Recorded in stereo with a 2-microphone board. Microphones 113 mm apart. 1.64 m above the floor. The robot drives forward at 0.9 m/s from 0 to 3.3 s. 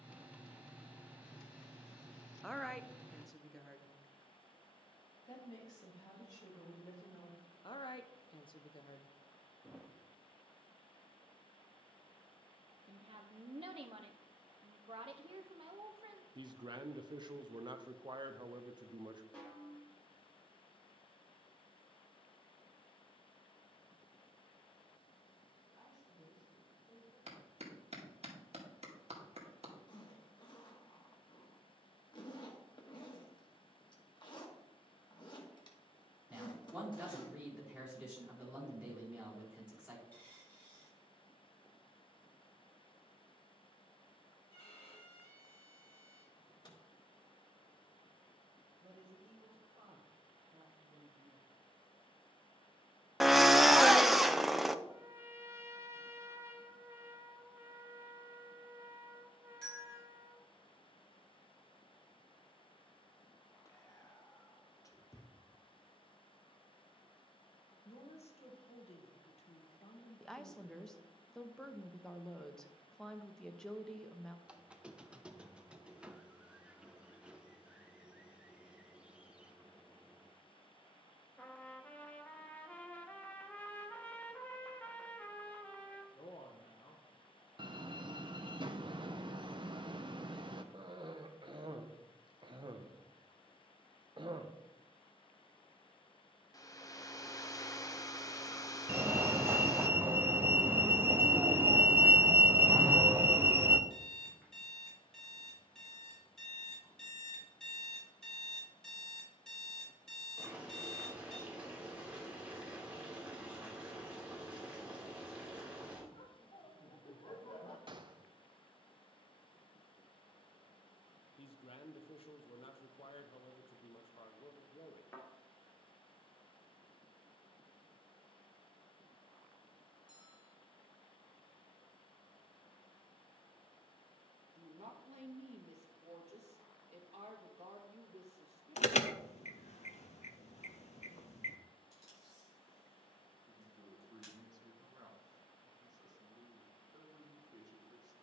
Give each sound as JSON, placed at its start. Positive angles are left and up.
{"t": 2.4, "sound": "a woman speaking", "side_deg": 5, "distance_m": 0.5}
{"t": 5.3, "sound": "a woman speaking", "side_deg": 35, "distance_m": 3.5}
{"t": 7.6, "sound": "a woman speaking", "side_deg": 50, "distance_m": 0.7}
{"t": 9.6, "sound": "a thud", "side_deg": 0, "distance_m": 1.2}
{"t": 12.9, "sound": "a woman speaking", "side_deg": -55, "distance_m": 0.7}
{"t": 16.4, "sound": "a man speaking", "side_deg": -40, "distance_m": 0.9}
{"t": 19.3, "sound": "a snare drum", "side_deg": 10, "distance_m": 3.5}
{"t": 25.7, "sound": "a woman speaking", "side_deg": 0, "distance_m": 3.0}
{"t": 27.3, "sound": "a clap", "side_deg": -70, "distance_m": 1.9}
{"t": 29.9, "sound": "a zipper", "side_deg": 40, "distance_m": 1.6}
{"t": 36.3, "sound": "a man speaking", "side_deg": -10, "distance_m": 4.5}
{"t": 40.1, "sound": "a dropped coin", "side_deg": 15, "distance_m": 4.0}
{"t": 44.5, "sound": "a violin", "side_deg": 55, "distance_m": 3.0}
{"t": 46.4, "sound": "a microwave", "side_deg": 40, "distance_m": 1.7}
{"t": 48.8, "sound": "a man speaking", "side_deg": -50, "distance_m": 1.4}
{"t": 53.2, "sound": "a drill", "side_deg": 0, "distance_m": 0.5}
{"t": 54.9, "sound": "a trumpet", "side_deg": -20, "distance_m": 0.9}
{"t": 59.6, "sound": "a bell", "side_deg": 5, "distance_m": 4.5}
{"t": 63.6, "sound": "whispering", "side_deg": 30, "distance_m": 1.1}
{"t": 67.8, "sound": "a woman speaking", "side_deg": 70, "distance_m": 1.7}
{"t": 70.2, "sound": "a woman speaking", "side_deg": 5, "distance_m": 0.9}
{"t": 74.5, "sound": "a squeak", "side_deg": -10, "distance_m": 0.7}
{"t": 81.4, "sound": "a trumpet", "side_deg": 15, "distance_m": 1.2}
{"t": 86.2, "sound": "a man speaking", "side_deg": 45, "distance_m": 1.2}
{"t": 87.6, "sound": "a door slam", "side_deg": -45, "distance_m": 0.7}
{"t": 90.7, "sound": "a cough", "side_deg": -45, "distance_m": 0.9}
{"t": 96.5, "sound": "a hair dryer", "side_deg": 30, "distance_m": 0.8}
{"t": 98.9, "sound": "a fire alarm", "side_deg": -20, "distance_m": 0.7}
{"t": 103.9, "sound": "an alarm clock", "side_deg": 5, "distance_m": 4.0}
{"t": 110.4, "sound": "boiling", "side_deg": -10, "distance_m": 3.5}
{"t": 116.1, "sound": "laughter", "side_deg": 55, "distance_m": 1.0}
{"t": 117.9, "sound": "a gunshot", "side_deg": -45, "distance_m": 0.6}
{"t": 121.4, "sound": "a man speaking", "side_deg": 55, "distance_m": 0.8}
{"t": 125.1, "sound": "a thud", "side_deg": 25, "distance_m": 2.5}
{"t": 130.1, "sound": "a bell", "side_deg": 40, "distance_m": 2.5}
{"t": 134.6, "sound": "a woman speaking", "side_deg": -70, "distance_m": 1.8}
{"t": 138.8, "sound": "an alarm", "side_deg": 85, "distance_m": 0.6}
{"t": 141.9, "sound": "tape being pulled", "side_deg": 0, "distance_m": 6.0}
{"t": 143.5, "sound": "a man speaking", "side_deg": -35, "distance_m": 1.9}